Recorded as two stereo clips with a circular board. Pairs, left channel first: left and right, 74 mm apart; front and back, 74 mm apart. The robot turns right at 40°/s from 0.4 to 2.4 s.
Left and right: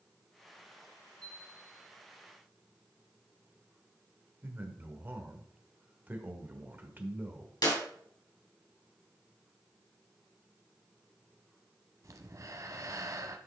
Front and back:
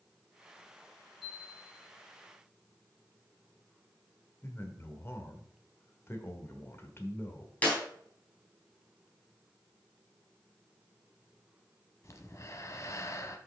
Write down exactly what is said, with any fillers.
He meant no harm. They only wanted to know.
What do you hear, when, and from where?
1.2 s a chime: 90° right, 1.6 m; by 1.9 s 65° right, 1.6 m
4.4 s a man speaking: 35° right, 1.1 m
7.6 s a clap: 70° left, 3 m
12.0 s breathing: 45° right, 0.8 m